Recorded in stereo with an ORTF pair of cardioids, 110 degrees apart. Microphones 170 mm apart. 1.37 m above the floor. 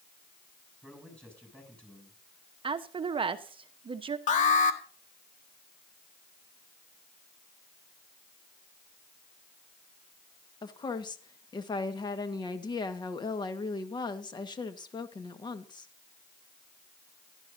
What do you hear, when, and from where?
0.8 s a man speaking: 5° left, 7.5 m
2.6 s a woman speaking: 35° right, 1.0 m
4.3 s an alarm: 50° left, 1.6 m
10.6 s a woman speaking: 25° left, 1.5 m